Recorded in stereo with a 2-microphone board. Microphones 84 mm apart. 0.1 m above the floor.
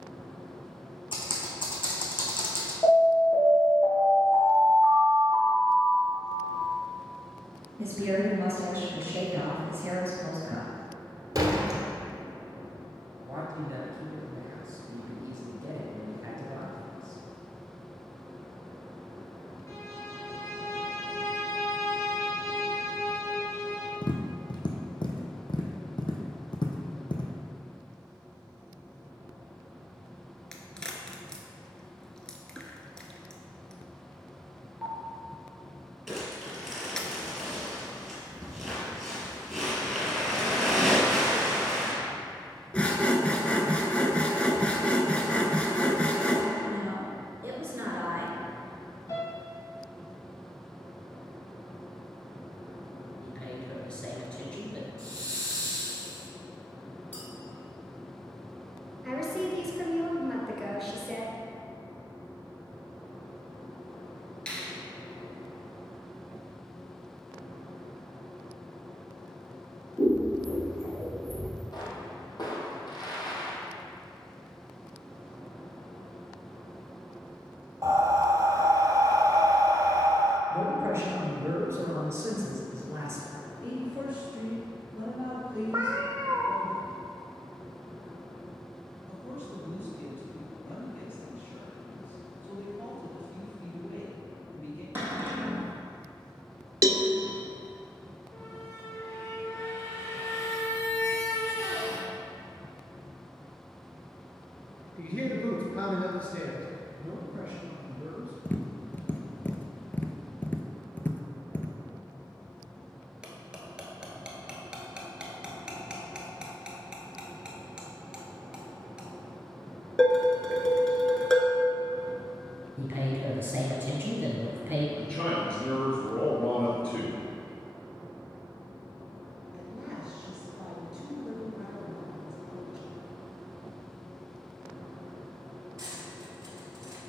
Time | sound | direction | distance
1.1 | typing on a keyboard | 75° left (ahead or behind) | 1.1 m
2.8 | an alarm | 40° left (ahead or behind) | 1.9 m
7.8 | a woman speaking | 25° right (ahead or behind) | 1.8 m
11.3 | a door slam | 45° right (ahead or behind) | 1.0 m
13.2 | a man speaking | 30° right (ahead or behind) | 1.4 m
19.7 | a violin | 35° left (ahead or behind) | 1.0 m
24.0 | tapping | 70° left (ahead or behind) | 0.8 m
30.5 | a crack | 10° left (ahead or behind) | 0.7 m
36.1 | crumpling | centre (ahead or behind) | 2.0 m
42.7 | sawing | 15° left (ahead or behind) | 0.6 m
46.6 | a woman speaking | 30° right (ahead or behind) | 1.2 m
49.1 | a piano | 40° left (ahead or behind) | 1.6 m
53.2 | a man speaking | 15° left (ahead or behind) | 1.6 m
55.0 | a hiss | 40° right (ahead or behind) | 1.6 m
57.1 | a clink | 20° left (ahead or behind) | 1.6 m
59.0 | a woman speaking | centre (ahead or behind) | 1.5 m
64.5 | a finger snap | 10° left (ahead or behind) | 1.1 m
70.0 | scissors | 5° left (ahead or behind) | 2.0 m
71.7 | a pop | 55° left (ahead or behind) | 1.3 m
77.8 | breathing | 45° right (ahead or behind) | 0.6 m
80.5 | a man speaking | 35° right (ahead or behind) | 1.3 m
83.6 | a woman speaking | 15° right (ahead or behind) | 2 m
85.7 | a cat meowing | 35° right (ahead or behind) | 0.9 m
89.1 | a woman speaking | 25° left (ahead or behind) | 2 m
95.0 | a cupboard door | 25° right (ahead or behind) | 1.6 m
96.8 | a cowbell | 45° right (ahead or behind) | 0.6 m
98.3 | a squeak | 35° left (ahead or behind) | 1.3 m
105.0 | a man speaking | 15° left (ahead or behind) | 1.5 m
107.0 | a man speaking | 20° right (ahead or behind) | 1.8 m
108.5 | tapping | 25° left (ahead or behind) | 0.5 m
113.2 | cutlery clinking | 10° right (ahead or behind) | 0.8 m
120.0 | dishes clattering | 5° left (ahead or behind) | 0.9 m
122.8 | a man speaking | 20° right (ahead or behind) | 1.5 m
125.0 | a man speaking | 10° left (ahead or behind) | 1.6 m
129.5 | a woman speaking | 10° right (ahead or behind) | 1.7 m
135.8 | cutlery clinking | 45° right (ahead or behind) | 1.4 m